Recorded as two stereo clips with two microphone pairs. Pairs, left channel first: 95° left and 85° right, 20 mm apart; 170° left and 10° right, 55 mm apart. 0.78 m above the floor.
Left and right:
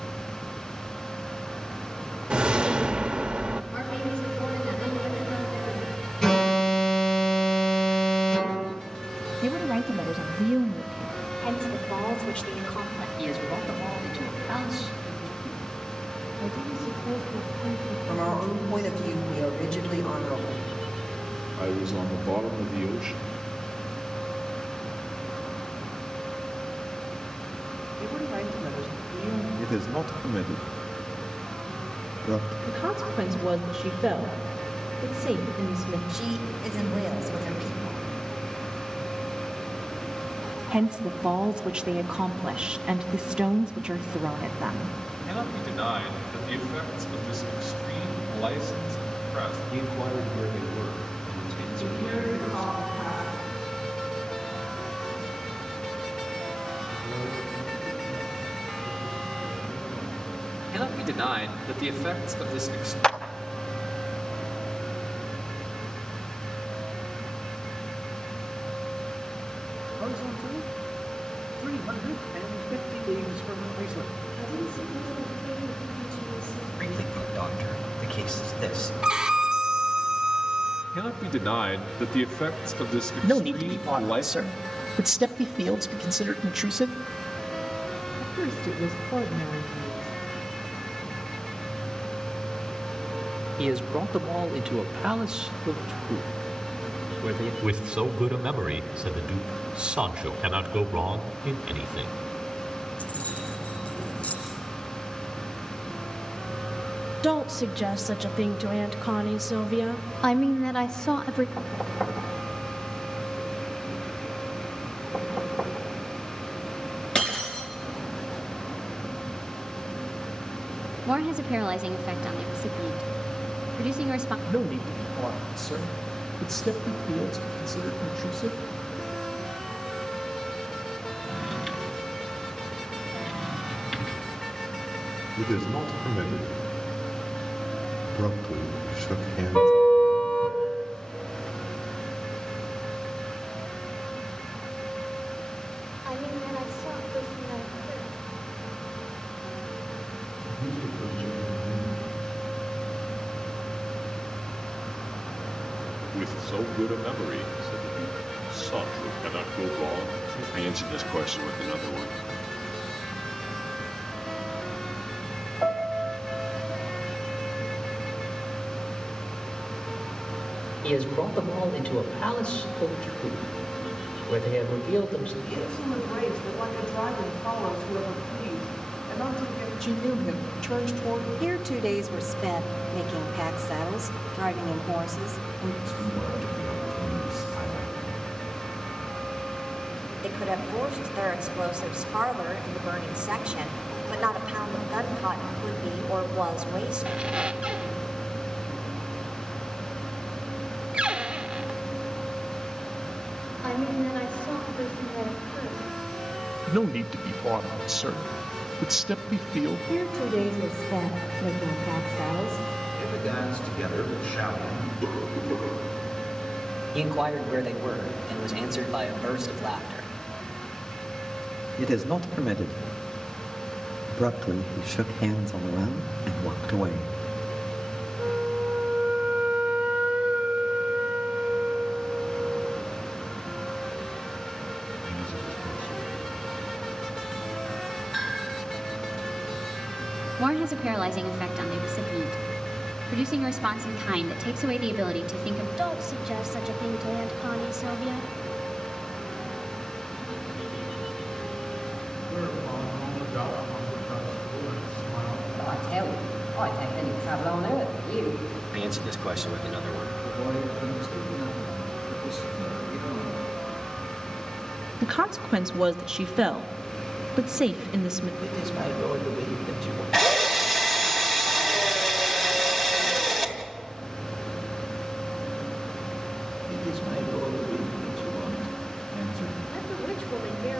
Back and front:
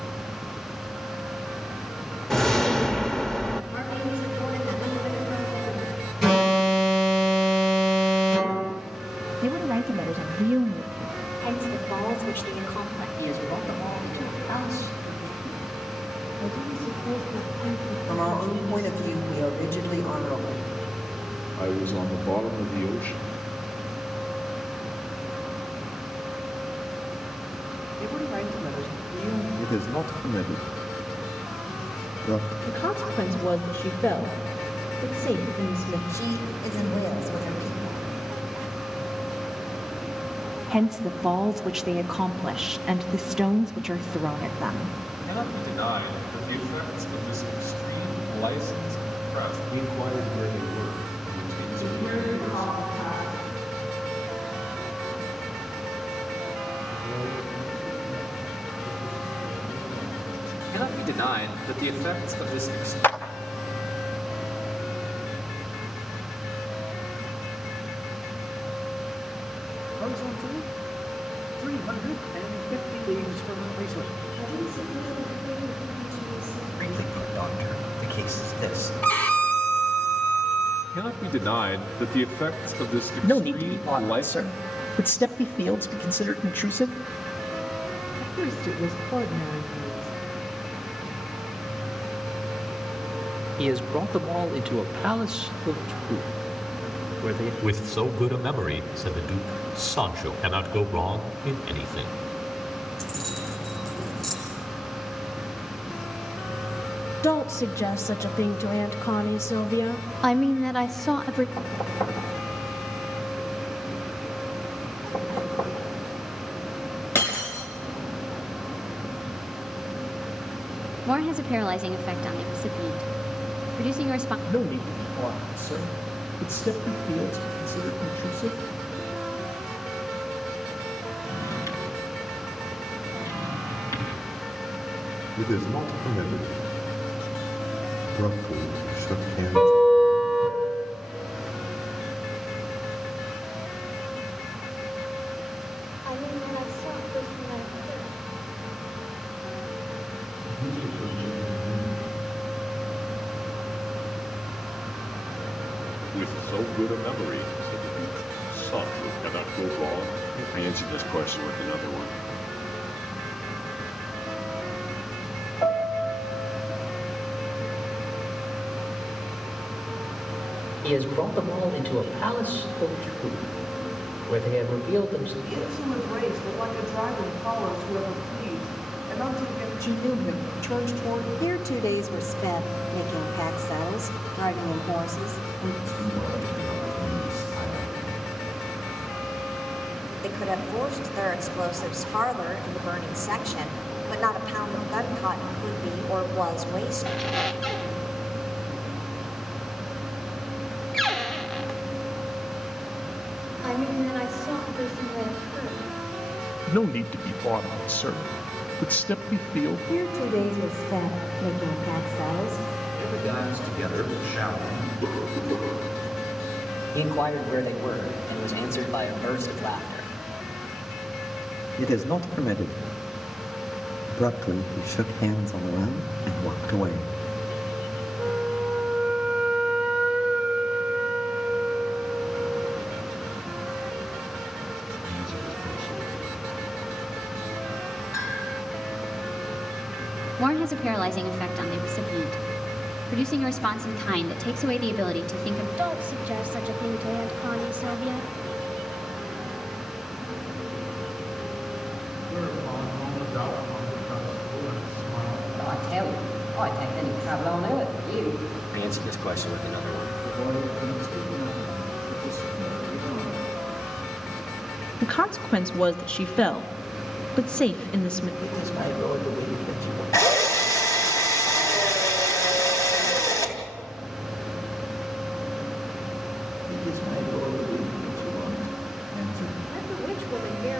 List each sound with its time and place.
2.3 s a whoosh: 110° right, 0.6 m
3.7 s a woman speaking: 125° left, 7.5 m
6.2 s an alarm: 95° left, 1.4 m
9.4 s a woman speaking: 10° right, 0.9 m
11.4 s a woman speaking: 125° left, 3.5 m
13.2 s a man speaking: 175° right, 5 m
16.4 s a woman speaking: straight behind, 3.5 m
18.1 s a woman speaking: 140° left, 3 m
21.6 s a man speaking: 135° right, 1.8 m
28.0 s a woman speaking: 115° right, 2.0 m
29.6 s a man speaking: 175° right, 1.1 m
32.7 s a woman speaking: 150° right, 1.8 m
36.1 s a woman speaking: 165° right, 4.5 m
40.7 s a woman speaking: 85° right, 0.6 m
45.3 s a man speaking: 170° left, 5 m
49.7 s a man speaking: 145° left, 4.5 m
51.8 s a woman speaking: 160° left, 8.5 m
56.9 s a man speaking: 135° left, 7.5 m
60.7 s a man speaking: 155° right, 2.5 m
63.0 s a clap: 130° left, 0.9 m
70.0 s a man speaking: 120° right, 1.3 m
74.4 s a woman speaking: 135° left, 9 m
76.8 s a man speaking: 135° left, 2.5 m
79.0 s a violin: 130° right, 2.5 m
80.9 s a man speaking: 120° left, 0.8 m
83.2 s a man speaking: 150° right, 0.8 m
88.2 s a woman speaking: 90° left, 0.9 m
93.6 s a man speaking: 70° right, 0.6 m
97.6 s a man speaking: 100° right, 1.7 m
103.0 s keys jangling: 90° left, 9 m
107.2 s a woman speaking: 170° right, 0.9 m
110.2 s a woman speaking: 85° left, 0.5 m
111.6 s knocking: 170° left, 3.5 m
117.2 s breaking glass: 140° left, 7.5 m
121.1 s a woman speaking: 70° right, 0.7 m
124.5 s a man speaking: 160° left, 1.3 m
131.2 s a drawer: 170° left, 5 m
135.4 s a man speaking: 155° left, 2 m
139.5 s a car horn: 95° left, 3 m
146.1 s a woman speaking: 145° right, 3 m
150.5 s a man speaking: 125° left, 10 m
156.1 s a man speaking: 150° right, 1.2 m
160.5 s a man speaking: 155° right, 0.9 m
165.6 s a piano: 140° left, 3.5 m
170.8 s a man speaking: 115° left, 3 m
175.4 s a woman speaking: 90° left, 2.5 m
179.8 s a woman speaking: 155° left, 2.5 m
181.4 s a woman speaking: 175° right, 1.4 m
185.8 s a man speaking: 175° right, 8.5 m
190.2 s a woman speaking: 95° right, 1.6 m
197.1 s a squeak: 105° right, 0.5 m
203.6 s a woman speaking: 85° left, 3 m
206.7 s a man speaking: 145° right, 0.6 m
209.9 s a woman speaking: 145° left, 2 m
213.0 s a man speaking: 125° left, 8 m
215.0 s a rattle: 145° left, 9 m
216.9 s a man speaking: 160° right, 3 m
221.8 s a man speaking: 170° left, 1.3 m
228.2 s a flute: 75° right, 0.5 m
235.1 s a man speaking: 105° left, 9.5 m
238.1 s a bell: 175° left, 6.5 m
240.4 s a woman speaking: 110° right, 1.3 m
245.8 s a woman speaking: 45° right, 1.0 m
252.3 s a man speaking: 120° left, 8 m
255.5 s a man speaking: 95° left, 2.5 m
258.7 s a man speaking: 155° right, 1.9 m
260.2 s a man speaking: 170° left, 8.5 m
265.0 s a woman speaking: 120° right, 0.7 m
268.4 s a man speaking: 170° left, 3 m
270.1 s a drill: 170° left, 2.5 m
276.7 s a man speaking: 165° left, 6 m
279.7 s a woman speaking: 115° left, 2.5 m